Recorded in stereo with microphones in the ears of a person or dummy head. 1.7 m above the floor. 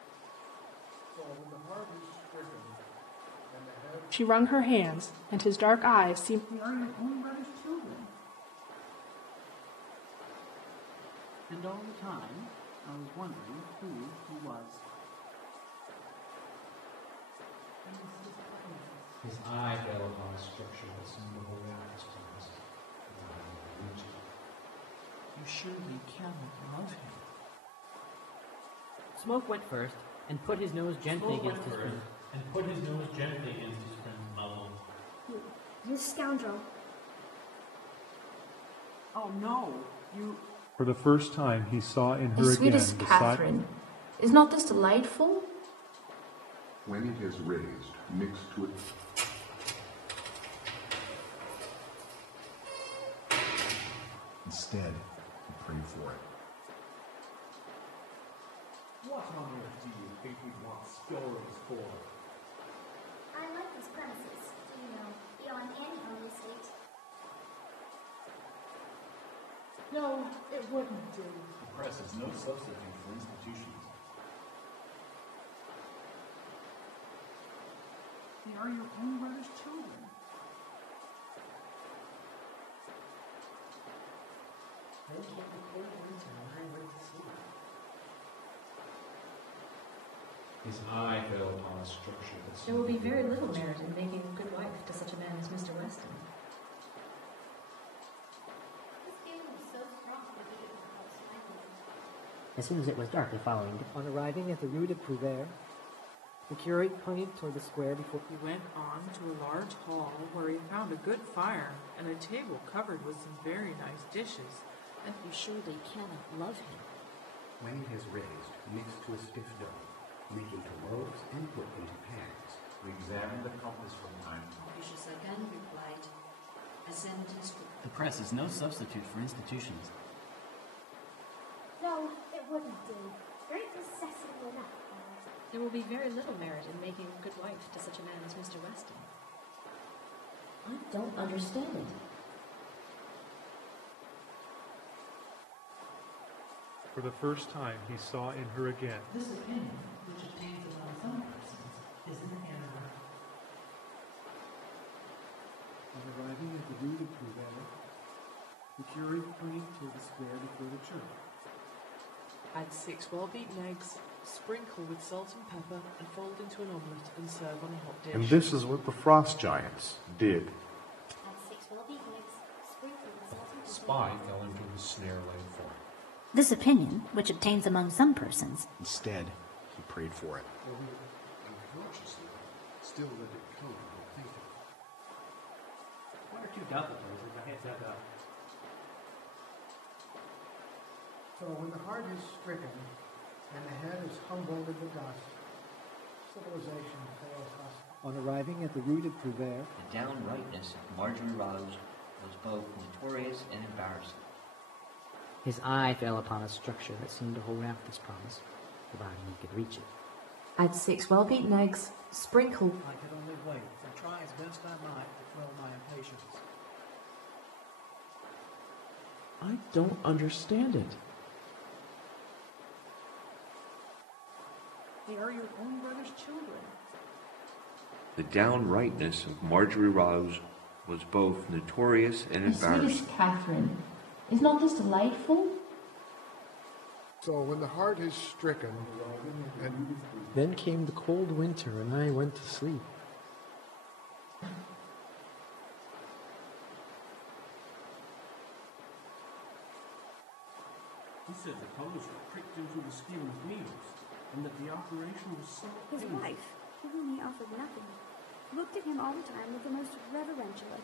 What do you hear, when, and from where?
1.1 s a man speaking: 20° left (ahead or behind), 5 m
4.1 s a woman speaking: 25° left (ahead or behind), 0.7 m
6.5 s a woman speaking: 80° left, 2 m
11.5 s a man speaking: 5° right (ahead or behind), 2 m
17.9 s a woman speaking: 50° left (ahead or behind), 4 m
19.2 s a man speaking: 50° left (ahead or behind), 5.5 m
25.4 s a woman speaking: 75° left (ahead or behind), 1.9 m
29.2 s a man speaking: 25° left (ahead or behind), 0.6 m
31.1 s a man speaking: 50° left (ahead or behind), 10 m
35.3 s a woman speaking: 15° left (ahead or behind), 2.5 m
39.1 s a woman speaking: 10° left (ahead or behind), 2 m
40.8 s a man speaking: 15° left (ahead or behind), 0.5 m
42.4 s a woman speaking: 80° right, 1.2 m
46.9 s a man speaking: 10° right (ahead or behind), 2 m
48.8 s a squeak: 45° right (ahead or behind), 1.3 m
54.5 s a man speaking: 80° left, 1.4 m
59.0 s a man speaking: 40° left (ahead or behind), 4.5 m
63.3 s a woman speaking: 20° left (ahead or behind), 7 m
69.9 s a woman speaking: 25° left (ahead or behind), 5.5 m
71.6 s a man speaking: 15° left (ahead or behind), 7.5 m
78.5 s a woman speaking: 85° left, 2 m
85.1 s a man speaking: 65° left (ahead or behind), 5.5 m
90.6 s a man speaking: 65° left (ahead or behind), 6.5 m
92.7 s a woman speaking: 55° right (ahead or behind), 1.4 m
99.0 s a woman speaking: 45° left (ahead or behind), 9.5 m
102.6 s a man speaking: 30° left (ahead or behind), 0.7 m
103.9 s a man speaking: 5° left (ahead or behind), 0.7 m
108.3 s a woman speaking: 60° left (ahead or behind), 1.1 m
115.2 s a woman speaking: 30° left (ahead or behind), 1.0 m
117.6 s a man speaking: 65° left (ahead or behind), 2.5 m
122.8 s a man speaking: 15° left (ahead or behind), 5.5 m
124.5 s a woman speaking: 60° left (ahead or behind), 5.5 m
127.8 s a man speaking: 75° left (ahead or behind), 1.4 m
131.8 s a woman speaking: 20° left (ahead or behind), 1.9 m
135.5 s a woman speaking: 45° left (ahead or behind), 1.7 m
140.7 s a woman speaking: 20° left (ahead or behind), 5 m
147.0 s a man speaking: 10° right (ahead or behind), 0.7 m
149.1 s a woman speaking: 80° left, 7.5 m
155.9 s a man speaking: 55° left (ahead or behind), 3 m
162.5 s a woman speaking: 5° left (ahead or behind), 1.4 m
168.1 s a man speaking: 10° right (ahead or behind), 0.8 m
171.2 s a woman speaking: 35° left (ahead or behind), 6 m
173.3 s a man speaking: 50° right (ahead or behind), 1.6 m
176.3 s a woman speaking: 40° left (ahead or behind), 0.6 m
178.8 s a man speaking: 5° left (ahead or behind), 0.6 m
180.6 s a man speaking: 75° left (ahead or behind), 4 m
186.3 s a man speaking: 40° left (ahead or behind), 3.5 m
191.4 s a man speaking: 5° right (ahead or behind), 3 m
198.0 s a man speaking: 10° right (ahead or behind), 0.5 m
199.8 s a man speaking: 30° right (ahead or behind), 1.8 m
205.4 s a man speaking: 10° left (ahead or behind), 0.5 m
210.6 s a woman speaking: 75° right (ahead or behind), 0.6 m
212.8 s a man speaking: 50° left (ahead or behind), 1.9 m
219.4 s a woman speaking: 75° left (ahead or behind), 0.5 m
225.1 s a woman speaking: 35° right (ahead or behind), 1.5 m
228.2 s a man speaking: 45° right (ahead or behind), 0.7 m
232.5 s a woman speaking: 35° left (ahead or behind), 1.5 m
237.2 s a man speaking: 45° left (ahead or behind), 0.8 m
238.7 s a man speaking: 45° left (ahead or behind), 7 m
240.3 s a man speaking: 30° left (ahead or behind), 0.7 m
244.4 s a snare drum: 5° left (ahead or behind), 5 m
251.3 s a man speaking: 40° left (ahead or behind), 3 m
255.9 s a woman speaking: 40° left (ahead or behind), 0.9 m